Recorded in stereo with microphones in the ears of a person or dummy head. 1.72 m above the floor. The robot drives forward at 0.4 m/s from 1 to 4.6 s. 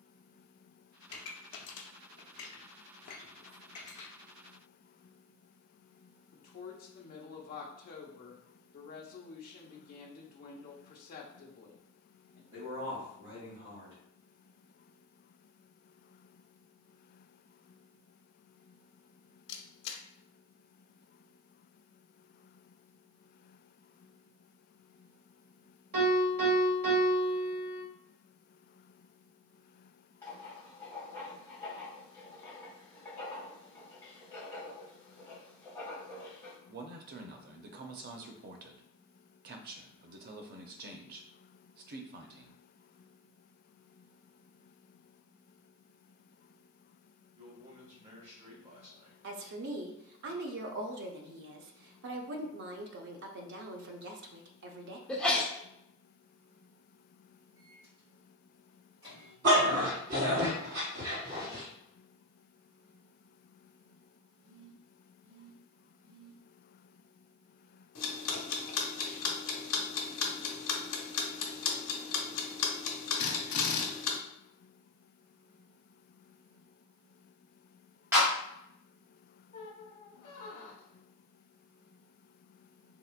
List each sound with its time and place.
1.1 s a pop: 60° left (ahead or behind), 0.8 m; by 4.1 s 35° left (ahead or behind), 1.1 m
6.3 s a woman speaking: 50° left (ahead or behind), 0.9 m
12.5 s a man speaking: 25° right (ahead or behind), 1.9 m
19.5 s a camera shutter: 70° left (ahead or behind), 0.6 m
25.9 s a piano: 45° right (ahead or behind), 1.0 m
30.2 s writing: 15° left (ahead or behind), 1.7 m
36.7 s a man speaking: 50° right (ahead or behind), 0.6 m
47.4 s a man speaking: 35° right (ahead or behind), 1.6 m
49.2 s a woman speaking: 60° right (ahead or behind), 0.6 m
55.1 s a sneeze: 5° left (ahead or behind), 0.8 m
57.6 s a microwave: 25° right (ahead or behind), 2.0 m
59.4 s a dog barking: 50° right (ahead or behind), 1.9 m
64.4 s a phone buzzing: 55° right (ahead or behind), 1.6 m
68.0 s ticking: 80° left, 0.9 m
73.2 s a drill: 55° left (ahead or behind), 0.8 m
78.1 s a clap: 10° right (ahead or behind), 1.6 m
79.5 s a squeak: 45° left (ahead or behind), 0.8 m